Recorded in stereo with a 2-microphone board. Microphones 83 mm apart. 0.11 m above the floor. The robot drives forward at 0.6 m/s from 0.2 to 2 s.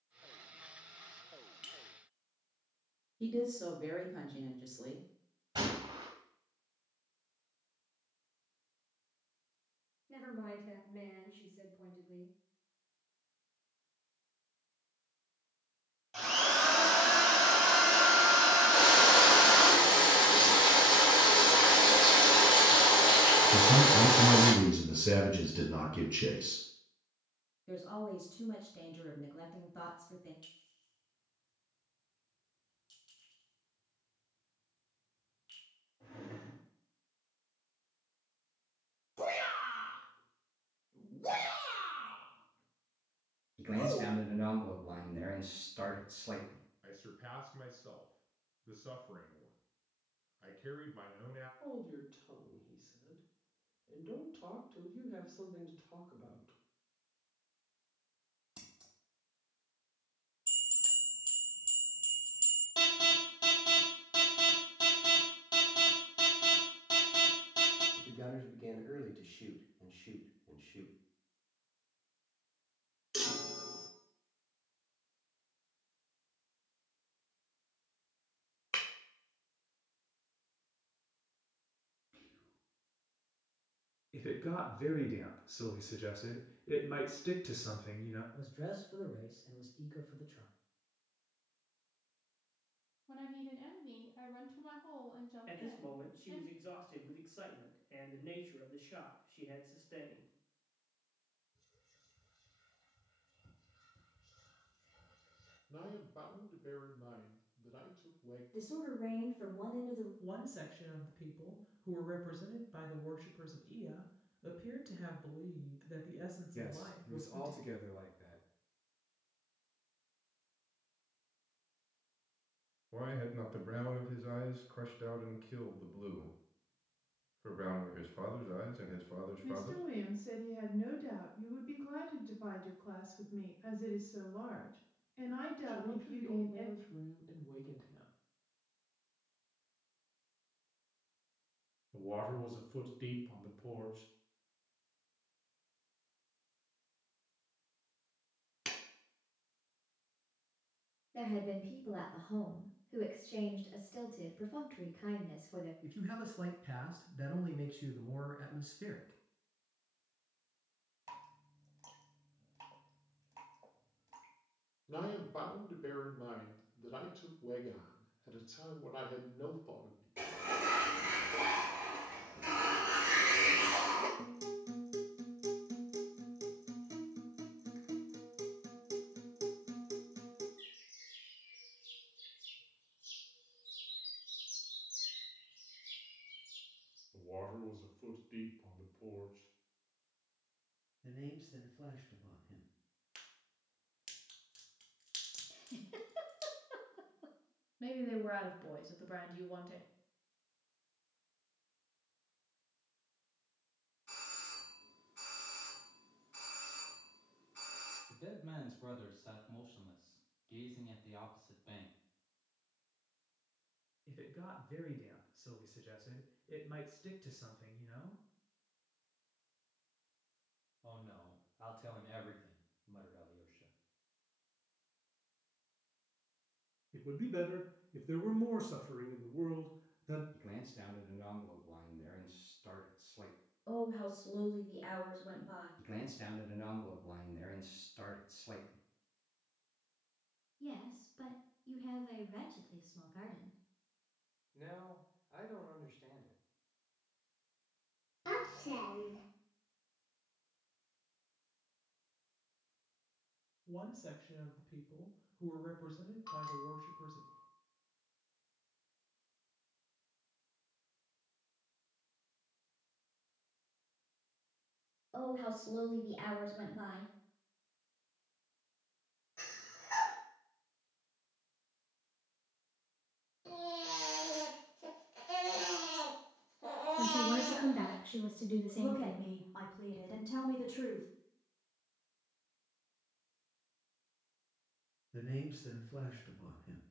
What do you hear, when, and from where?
1.6 s a clink: 10° right (ahead or behind), 0.8 m
3.2 s a woman speaking: 5° right (ahead or behind), 1.7 m
5.5 s a gunshot: 55° right (ahead or behind), 1.5 m
10.1 s a woman speaking: 25° left (ahead or behind), 2 m
16.1 s a drill: centre (ahead or behind), 1.7 m
18.7 s frying: 80° left, 1.5 m
23.5 s a man speaking: 15° right (ahead or behind), 2.5 m
27.7 s a woman speaking: 25° left (ahead or behind), 1.4 m
30.4 s a clink: 70° left (ahead or behind), 2 m
36.0 s a drawer: 60° left (ahead or behind), 2.5 m
39.2 s a shout: 25° left (ahead or behind), 1.3 m
43.6 s a man speaking: 20° right (ahead or behind), 1.5 m
46.8 s a man speaking: 20° right (ahead or behind), 1.2 m
51.6 s a woman speaking: centre (ahead or behind), 2.5 m
58.6 s scissors: 10° right (ahead or behind), 0.9 m
60.5 s a bell: 75° right (ahead or behind), 1.0 m
62.8 s an alarm: 60° left (ahead or behind), 2.5 m
68.0 s a man speaking: 5° left (ahead or behind), 2.5 m
73.1 s a chime: 5° right (ahead or behind), 0.7 m
78.7 s breaking glass: 45° left (ahead or behind), 1.3 m
82.1 s whispering: 20° right (ahead or behind), 1.8 m
84.1 s a man speaking: 30° left (ahead or behind), 1.8 m
88.3 s a man speaking: 40° left (ahead or behind), 2.5 m
93.1 s a woman speaking: 50° left (ahead or behind), 2.5 m
95.5 s a man speaking: 35° left (ahead or behind), 2 m
101.5 s whispering: 50° left (ahead or behind), 1.7 m
105.7 s a man speaking: 45° left (ahead or behind), 2 m
108.5 s a woman speaking: 35° left (ahead or behind), 1.9 m
110.2 s a woman speaking: 5° right (ahead or behind), 1.5 m
116.5 s a man speaking: 35° left (ahead or behind), 1.9 m
122.9 s a man speaking: centre (ahead or behind), 1.1 m
129.4 s a woman speaking: 20° left (ahead or behind), 2.5 m
135.7 s a woman speaking: 45° left (ahead or behind), 2.5 m
141.9 s a man speaking: 5° left (ahead or behind), 1.3 m
148.7 s a clap: centre (ahead or behind), 0.9 m
151.1 s a woman speaking: 20° left (ahead or behind), 2 m
155.8 s a man speaking: 20° right (ahead or behind), 1.3 m
161.1 s dripping: 35° right (ahead or behind), 1.7 m
164.9 s a man speaking: 45° left (ahead or behind), 2 m
170.2 s a sliding door: 20° right (ahead or behind), 1.4 m
174.2 s a guitar: 45° right (ahead or behind), 0.6 m
180.6 s a bird: 25° left (ahead or behind), 1.0 m
187.1 s a man speaking: 5° left (ahead or behind), 2.5 m
191.0 s a man speaking: 10° right (ahead or behind), 2.5 m
193.2 s a crack: 10° right (ahead or behind), 1.2 m
195.5 s a giggle: 10° left (ahead or behind), 1.0 m
197.8 s a woman speaking: 30° left (ahead or behind), 1.3 m
204.1 s a doorbell: 25° left (ahead or behind), 1.9 m
208.1 s a man speaking: 20° left (ahead or behind), 2.5 m
214.1 s a man speaking: 5° left (ahead or behind), 1.1 m
220.8 s a man speaking: 15° left (ahead or behind), 1.7 m
226.9 s a man speaking: 40° right (ahead or behind), 1.6 m
230.3 s a man speaking: 15° right (ahead or behind), 2.0 m
233.7 s a woman speaking: 40° left (ahead or behind), 1.5 m
235.8 s a man speaking: 35° left (ahead or behind), 1.7 m
240.6 s a woman speaking: 15° left (ahead or behind), 1.1 m
244.5 s a man speaking: 5° left (ahead or behind), 2.5 m
248.2 s a child speaking: 60° left (ahead or behind), 1.5 m
253.7 s a woman speaking: 55° left (ahead or behind), 2.0 m
256.3 s a bell: 60° left (ahead or behind), 0.6 m
265.1 s a woman speaking: 20° left (ahead or behind), 2.5 m
269.4 s breathing: 30° left (ahead or behind), 2 m
273.4 s a baby crying: 40° left (ahead or behind), 1.6 m
277.0 s a woman speaking: 20° left (ahead or behind), 2.0 m
278.8 s a woman speaking: 35° left (ahead or behind), 2.5 m
285.1 s a man speaking: 30° left (ahead or behind), 1.3 m